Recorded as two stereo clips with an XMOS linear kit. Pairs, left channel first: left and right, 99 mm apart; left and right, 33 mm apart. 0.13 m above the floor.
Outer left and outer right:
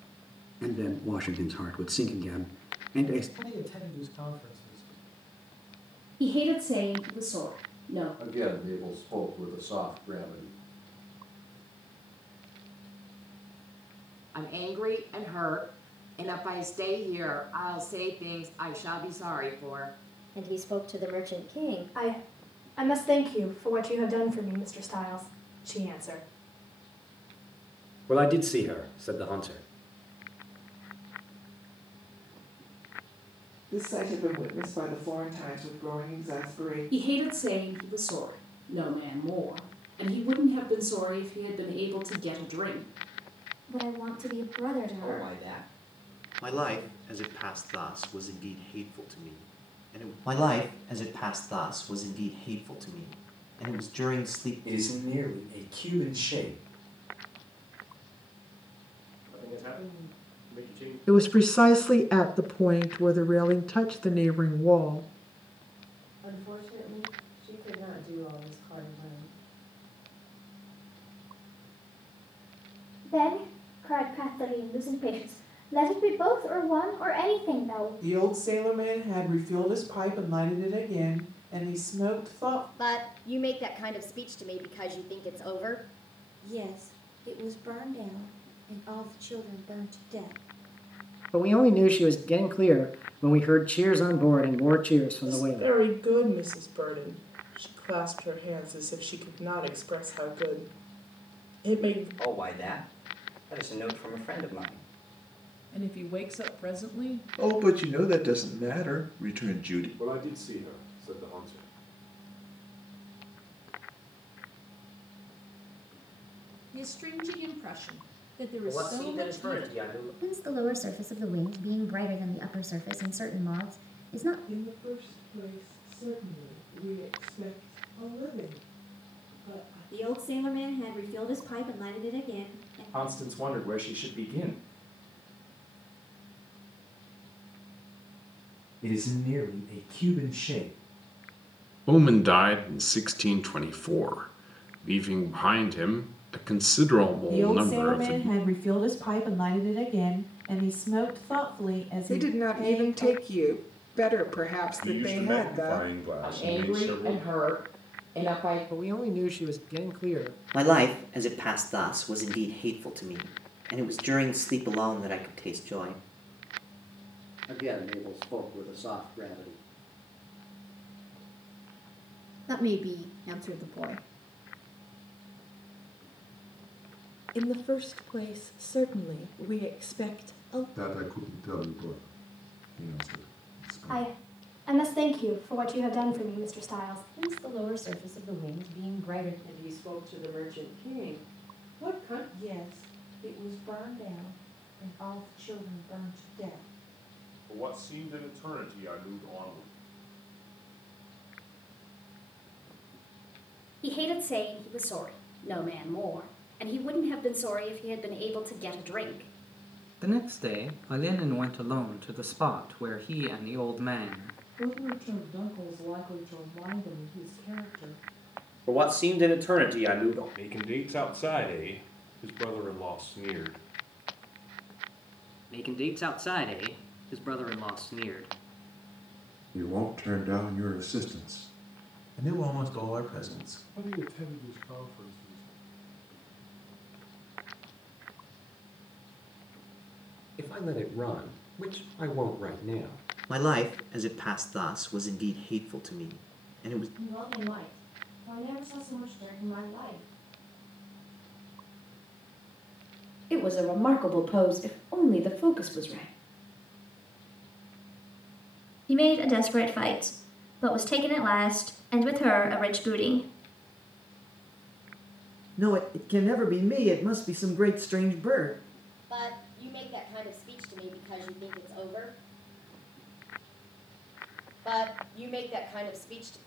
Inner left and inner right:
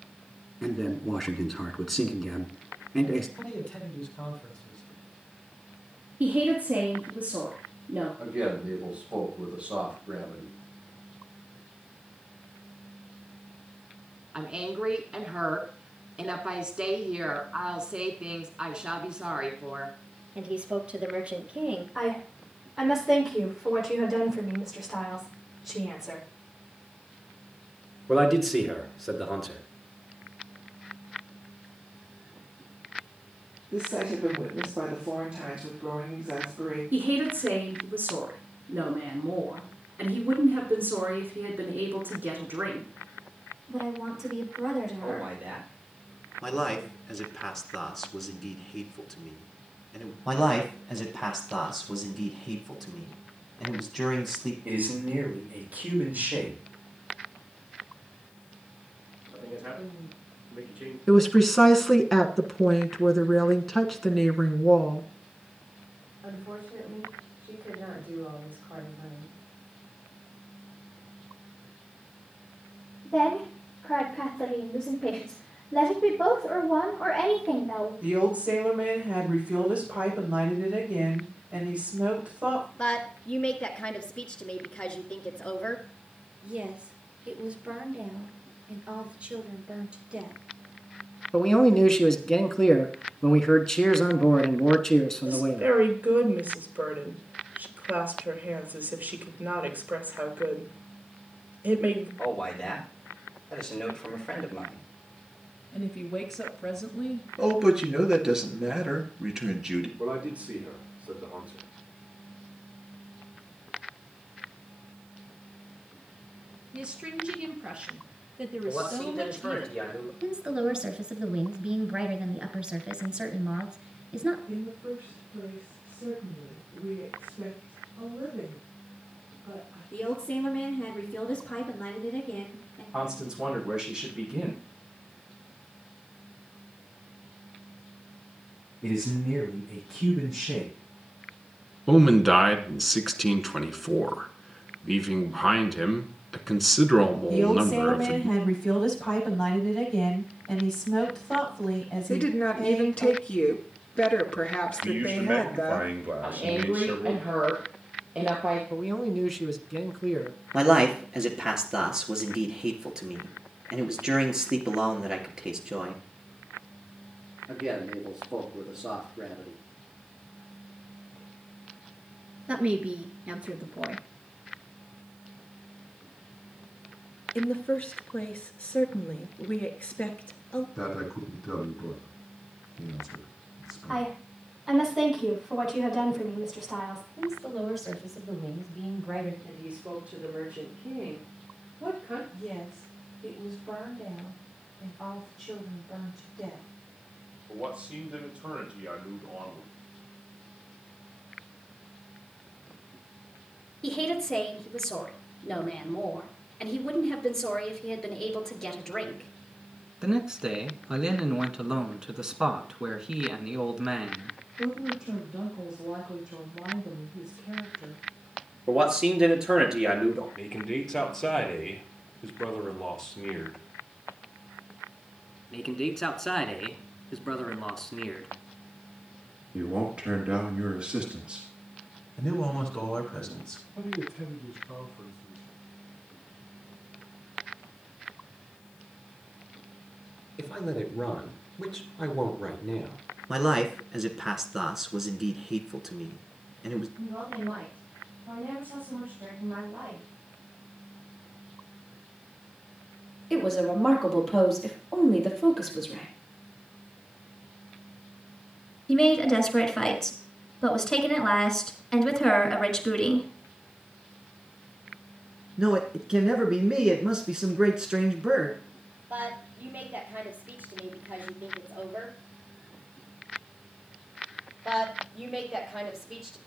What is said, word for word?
And then Washington's heart would sink again, and a... He attended these conferences. He hated saying he was sore. No. Again, Mabel spoke with a soft gravity. I'm angry and hurt, and if I stay here, I'll say things I shall be sorry for. And he spoke to the merchant king. I, I must thank you for what you have done for me, Mister Styles, she answered. Well, I did see her, said the hunter. This sight had been witnessed by the Florentines with growing exasperation. He hated saying he was sorry, no man more, and he wouldn't have been sorry if he had been able to get a drink. But I want to be a brother to her. Oh, why that? My life, as it passed thus, was indeed hateful to me. And it, My life, as it passed thus, was indeed hateful to me, and it was during sleep. It is nearly a Cuban shape. Nothing has happened? Make a change? It was precisely at the point where the railing touched the neighboring wall. Unfortunately, she could not do all this hard running. Then, cried Kathleen, losing patience, let it be both or one or anything, though. The old sailorman had refilled his pipe and lighted it again, and he smoked thought. But you make that kind of speech to me because you think it's over? Yes, it was burned down, and all the children burned to death. But we only knew she was getting clear when we heard cheers on board and more cheers from the whaler. Very good, Missus Burden. She clasped her hands as if she could not express how good. It made... Oh, why that? That is a note from a friend of mine. And if he wakes up presently? Oh, but you know that doesn't matter, returned Judy. Well, I did see her, said the hunter. The estranging impression that there is well, so much here. Since the lower surface of the wings, being brighter than the upper surface in certain moths, is not... In the first place, certainly, we expect a living. But the old sailorman had refilled his pipe and lighted it again. And Constance wondered where she should begin. It is nearly a Cuban shape. Ullman died in sixteen twenty-four, leaving behind him a considerable number of... The old sailorman had refilled his pipe and lighted it again, and he smoked thoughtfully as he... They did not even take you. Better, perhaps, that they had that. I'm angry and hurt, and if I... But we only knew she was getting clear. My life, as it passed thus, was indeed hateful to me, and it was during sleep alone that I could taste joy. Again, Mabel spoke with a soft gravity. That may be, answered the boy. In the first place, certainly, we expect a... That I couldn't tell you, brother, he answered. I, I must thank you for what you have done for me, Mister Styles. Since the lower surface of the wings being brighter... And he spoke to the merchant king. What kind? Yes, it was burned down, and all the children burned to death. For what seemed an eternity, I moved onward. He hated saying he was sorry, no man more, and he wouldn't have been sorry if he had been able to get a drink. The next day, Olenin went alone to the spot where he and the old man... What return Dunkel was likely to remind him of his character? For what seemed an eternity, I moved on. Making dates outside, eh? His brother-in-law sneered. Making dates outside, eh? His brother-in-law sneered. You won't turn down your assistance. I knew almost all our presents. How do you attend these conferences? If I let it run, which I won't right now. My life, as it passed thus, was indeed hateful to me, and it was... Well, they might. I never saw so much dirt in my life. It was a remarkable pose, if only the focus was right. He made a desperate fight, but was taken at last, and with her a rich booty. No, it, it can never be me. It must be some great strange bird. But you make that kind of speech to me because you think it's over? But you make that kind of speech to...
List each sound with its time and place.
0.6 s a man speaking: centre (ahead or behind), 1.3 m
3.4 s a man speaking: 40° left (ahead or behind), 5 m
6.2 s a woman speaking: 50° right (ahead or behind), 3 m
8.2 s a man speaking: 30° right (ahead or behind), 6 m
14.3 s a woman speaking: 30° right (ahead or behind), 1.3 m
20.4 s a woman speaking: 30° right (ahead or behind), 3 m
21.9 s a woman speaking: 5° right (ahead or behind), 6 m
28.1 s a man speaking: 5° left (ahead or behind), 2 m
33.7 s a woman speaking: 25° right (ahead or behind), 3.5 m
36.9 s a woman speaking: 75° right (ahead or behind), 5.5 m
43.7 s a woman speaking: 10° right (ahead or behind), 6.5 m
45.0 s a man speaking: 45° right (ahead or behind), 5 m
46.4 s a man speaking: 10° left (ahead or behind), 2.0 m
50.2 s a man speaking: 5° left (ahead or behind), 5.5 m
54.6 s a man speaking: 45° right (ahead or behind), 5.5 m
59.3 s a man speaking: 30° right (ahead or behind), 8.5 m
61.1 s a woman speaking: 10° left (ahead or behind), 1.2 m
66.2 s a woman speaking: 60° right (ahead or behind), 7.5 m
73.0 s a woman speaking: 25° left (ahead or behind), 6 m
78.0 s a woman speaking: 35° right (ahead or behind), 6 m
82.8 s a woman speaking: 40° left (ahead or behind), 1.9 m
86.4 s a woman speaking: 30° right (ahead or behind), 3 m
91.3 s a man speaking: 15° left (ahead or behind), 1.1 m
95.2 s a woman speaking: 60° right (ahead or behind), 2.5 m
102.2 s a man speaking: 25° left (ahead or behind), 6 m
105.7 s a woman speaking: 15° left (ahead or behind), 1.7 m
107.4 s a man speaking: 15° right (ahead or behind), 2 m
110.0 s a man speaking: 40° right (ahead or behind), 4.5 m
116.7 s a woman speaking: 30° right (ahead or behind), 2.5 m
118.7 s a man speaking: 25° left (ahead or behind), 8 m
120.2 s a woman speaking: 30° right (ahead or behind), 1.4 m
124.5 s a woman speaking: 70° right (ahead or behind), 7 m
129.9 s a woman speaking: 35° left (ahead or behind), 2.5 m
132.9 s a man speaking: 20° right (ahead or behind), 7 m
138.8 s a man speaking: centre (ahead or behind), 6.5 m
141.9 s a man speaking: 5° left (ahead or behind), 1.2 m
147.3 s a woman speaking: 15° left (ahead or behind), 6.5 m
152.1 s a woman speaking: 40° left (ahead or behind), 1.9 m
154.8 s a man speaking: 60° right (ahead or behind), 2.5 m
156.2 s a woman speaking: 30° right (ahead or behind), 2.5 m
158.7 s a man speaking: centre (ahead or behind), 1.0 m
160.5 s a man speaking: 15° right (ahead or behind), 2.5 m
167.5 s a man speaking: 10° right (ahead or behind), 3 m
172.5 s a woman speaking: 35° right (ahead or behind), 1.9 m
177.3 s a woman speaking: 50° left (ahead or behind), 1.7 m
180.8 s a man speaking: 5° left (ahead or behind), 7 m
183.9 s a woman speaking: centre (ahead or behind), 6.5 m
187.2 s a woman speaking: centre (ahead or behind), 7.5 m
189.4 s a woman speaking: 35° right (ahead or behind), 5 m
192.3 s a woman speaking: 5° right (ahead or behind), 5.5 m
197.5 s a man speaking: 30° right (ahead or behind), 5 m
203.8 s a woman speaking: 20° left (ahead or behind), 3 m
210.0 s a man speaking: 20° right (ahead or behind), 1.1 m
214.6 s a woman speaking: 15° right (ahead or behind), 5.5 m
218.7 s a man speaking: 15° right (ahead or behind), 2.5 m
220.3 s a man speaking: 15° left (ahead or behind), 3 m
225.5 s a man speaking: 10° left (ahead or behind), 1.2 m
229.5 s a man speaking: 30° right (ahead or behind), 1.9 m
232.2 s a man speaking: 30° left (ahead or behind), 7 m
233.8 s a man speaking: 5° right (ahead or behind), 7.5 m
240.4 s a man speaking: 15° left (ahead or behind), 2.5 m
243.3 s a man speaking: 10° right (ahead or behind), 1.3 m
247.0 s a woman speaking: 70° right (ahead or behind), 8 m
253.3 s a woman speaking: 10° left (ahead or behind), 3 m
258.9 s a woman speaking: 15° left (ahead or behind), 1.9 m
265.6 s a man speaking: 20° right (ahead or behind), 1.3 m
269.1 s a woman speaking: 55° right (ahead or behind), 4 m
274.6 s a woman speaking: centre (ahead or behind), 4.5 m